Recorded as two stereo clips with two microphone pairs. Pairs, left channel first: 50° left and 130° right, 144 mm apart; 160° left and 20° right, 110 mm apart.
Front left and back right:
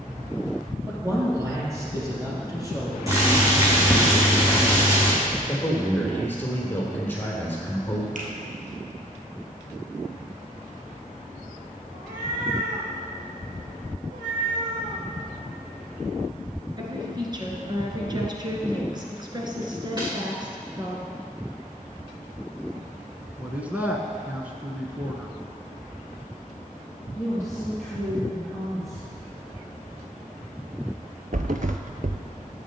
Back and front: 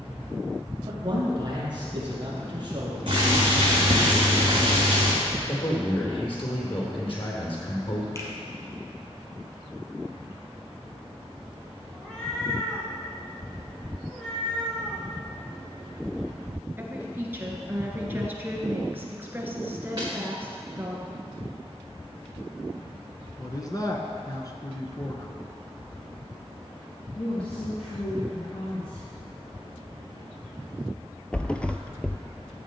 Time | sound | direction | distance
0.9 | a man speaking | 65° right | 4 m
3.1 | boiling | 65° right | 4 m
5.2 | a man speaking | 125° left | 3.5 m
8.2 | a finger snap | 140° right | 2.5 m
11.9 | a cat meowing | 120° right | 4 m
16.8 | a woman speaking | 85° right | 1.7 m
20.0 | a snare drum | 70° right | 4.5 m
23.4 | a man speaking | 155° left | 1.2 m
27.1 | a woman speaking | 140° left | 3 m
31.3 | a thud | 125° right | 0.5 m